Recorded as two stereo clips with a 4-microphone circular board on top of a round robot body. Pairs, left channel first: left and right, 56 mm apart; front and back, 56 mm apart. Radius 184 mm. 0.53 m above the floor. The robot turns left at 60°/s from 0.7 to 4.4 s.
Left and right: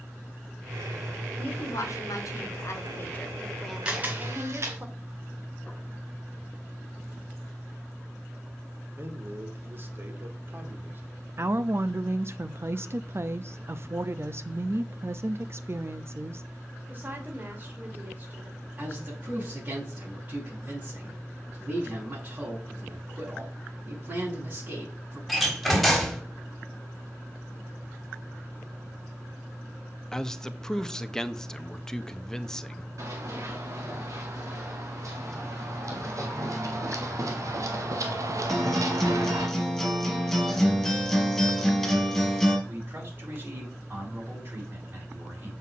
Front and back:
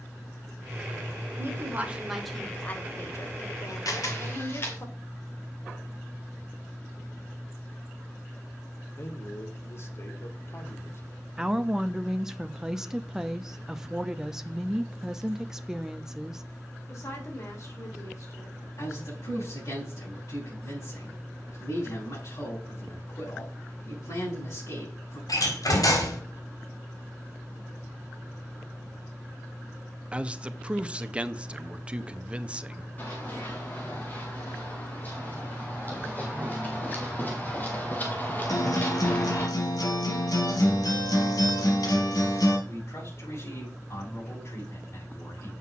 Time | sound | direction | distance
1.4 | a woman speaking | 140° left | 3 m
3.9 | a camera shutter | 20° right | 3 m
8.9 | a man speaking | 45° right | 2.5 m
11.4 | a woman speaking | 105° right | 0.8 m
16.9 | a woman speaking | 35° right | 2.5 m
18.8 | a man speaking | 30° right | 5.5 m
25.3 | a door slam | straight ahead | 3.5 m
30.1 | a man speaking | 155° left | 1.1 m
33.0 | running footsteps | 60° right | 4 m
38.5 | a guitar | 5° left | 5 m
42.7 | a man speaking | 40° right | 6.5 m